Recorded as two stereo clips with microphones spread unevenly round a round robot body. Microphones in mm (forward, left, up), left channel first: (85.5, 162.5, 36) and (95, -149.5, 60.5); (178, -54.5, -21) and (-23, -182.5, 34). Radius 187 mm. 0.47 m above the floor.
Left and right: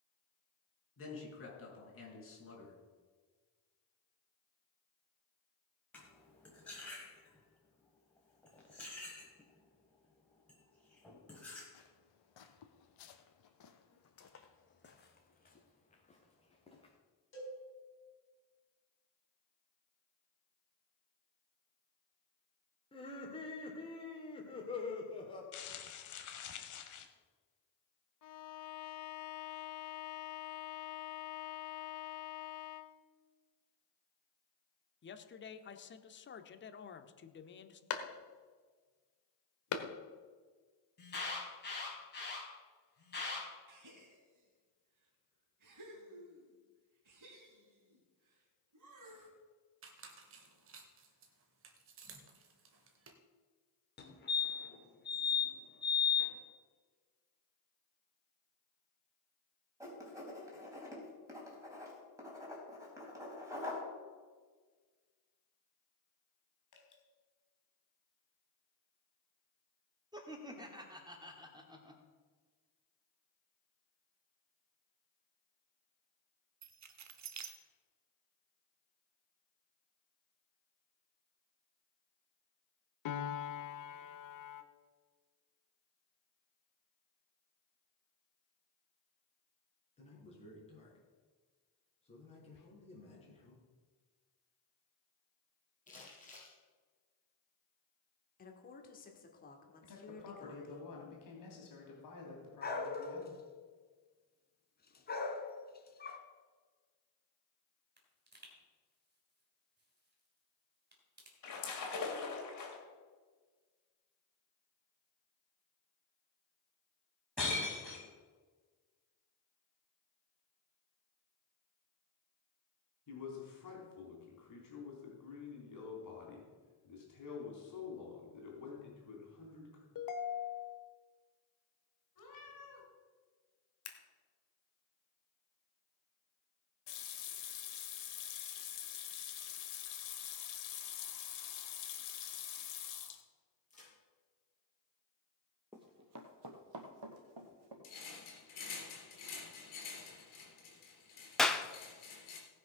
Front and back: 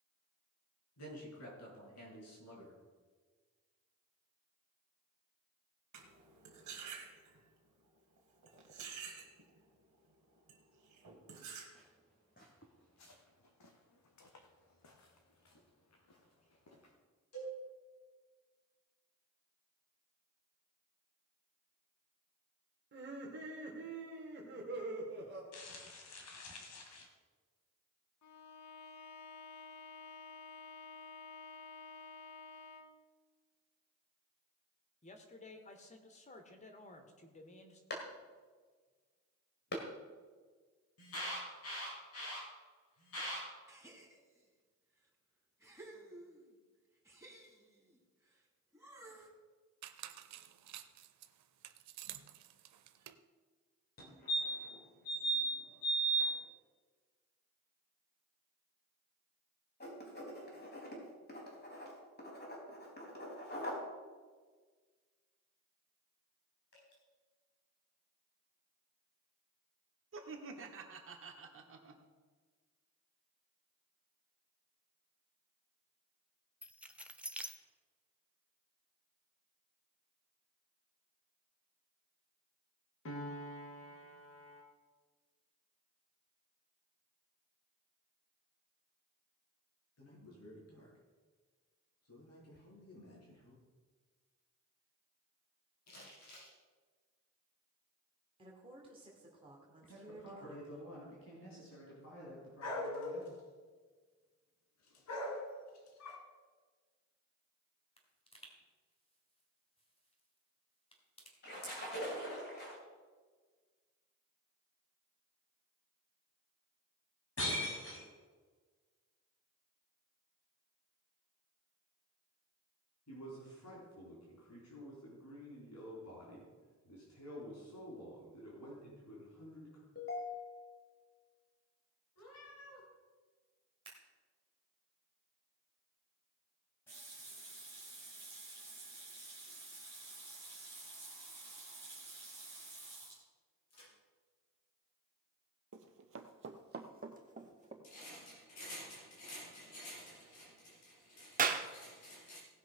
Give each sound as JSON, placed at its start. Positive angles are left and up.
{"t": 1.0, "sound": "a man speaking", "azimuth_deg": 45, "distance_m": 5.0}
{"t": 5.9, "sound": "cutlery clinking", "azimuth_deg": 175, "distance_m": 1.4}
{"t": 11.7, "sound": "footsteps", "azimuth_deg": 125, "distance_m": 1.5}
{"t": 17.3, "sound": "a cowbell", "azimuth_deg": 40, "distance_m": 5.0}
{"t": 22.9, "sound": "laughter", "azimuth_deg": 160, "distance_m": 1.8}
{"t": 25.5, "sound": "crumpling", "azimuth_deg": 60, "distance_m": 1.3}
{"t": 28.2, "sound": "a violin", "azimuth_deg": 65, "distance_m": 0.5}
{"t": 35.0, "sound": "a man speaking", "azimuth_deg": 60, "distance_m": 1.0}
{"t": 37.9, "sound": "a clap", "azimuth_deg": 75, "distance_m": 1.5}
{"t": 41.0, "sound": "an alarm", "azimuth_deg": 35, "distance_m": 5.0}
{"t": 43.7, "sound": "a gasp", "azimuth_deg": -65, "distance_m": 3.0}
{"t": 49.8, "sound": "a squeak", "azimuth_deg": -145, "distance_m": 0.6}
{"t": 54.0, "sound": "a fire alarm", "azimuth_deg": 50, "distance_m": 3.0}
{"t": 59.8, "sound": "writing", "azimuth_deg": -5, "distance_m": 4.0}
{"t": 66.7, "sound": "dripping", "azimuth_deg": 80, "distance_m": 3.5}
{"t": 70.1, "sound": "laughter", "azimuth_deg": -165, "distance_m": 1.3}
{"t": 76.6, "sound": "keys jangling", "azimuth_deg": -55, "distance_m": 1.0}
{"t": 83.0, "sound": "a piano", "azimuth_deg": 75, "distance_m": 0.9}
{"t": 90.0, "sound": "a man speaking", "azimuth_deg": 20, "distance_m": 6.5}
{"t": 92.5, "sound": "whispering", "azimuth_deg": 50, "distance_m": 1.3}
{"t": 95.9, "sound": "crumpling", "azimuth_deg": 25, "distance_m": 5.5}
{"t": 98.4, "sound": "a woman speaking", "azimuth_deg": 135, "distance_m": 1.5}
{"t": 99.8, "sound": "a man speaking", "azimuth_deg": 80, "distance_m": 3.0}
{"t": 102.6, "sound": "a dog barking", "azimuth_deg": 30, "distance_m": 1.8}
{"t": 108.0, "sound": "a pop", "azimuth_deg": -30, "distance_m": 3.5}
{"t": 111.4, "sound": "a splash", "azimuth_deg": 80, "distance_m": 3.0}
{"t": 117.4, "sound": "breaking glass", "azimuth_deg": 5, "distance_m": 6.5}
{"t": 123.1, "sound": "a man speaking", "azimuth_deg": 65, "distance_m": 4.0}
{"t": 129.9, "sound": "a ringtone", "azimuth_deg": 85, "distance_m": 1.0}
{"t": 132.2, "sound": "a cat meowing", "azimuth_deg": 75, "distance_m": 3.5}
{"t": 133.8, "sound": "scissors", "azimuth_deg": 135, "distance_m": 1.1}
{"t": 136.9, "sound": "a running tap", "azimuth_deg": 110, "distance_m": 1.5}
{"t": 143.7, "sound": "a crack", "azimuth_deg": 25, "distance_m": 6.5}
{"t": 145.7, "sound": "running footsteps", "azimuth_deg": -170, "distance_m": 1.0}
{"t": 147.8, "sound": "a rattle", "azimuth_deg": 70, "distance_m": 3.5}
{"t": 151.4, "sound": "a clap", "azimuth_deg": 170, "distance_m": 0.6}